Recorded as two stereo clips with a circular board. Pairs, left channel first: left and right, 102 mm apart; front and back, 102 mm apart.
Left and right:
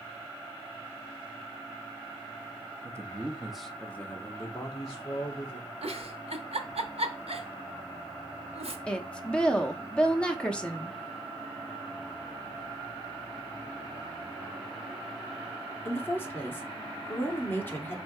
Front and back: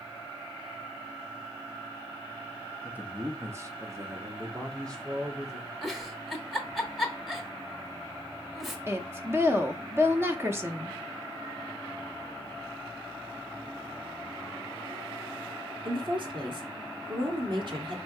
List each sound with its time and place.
2.8 s a man speaking: 110° right, 0.7 m; by 5.7 s 125° left, 1.4 m
5.8 s a giggle: 90° right, 0.9 m
8.9 s a woman speaking: 155° left, 0.7 m
15.8 s a woman speaking: 155° left, 1.3 m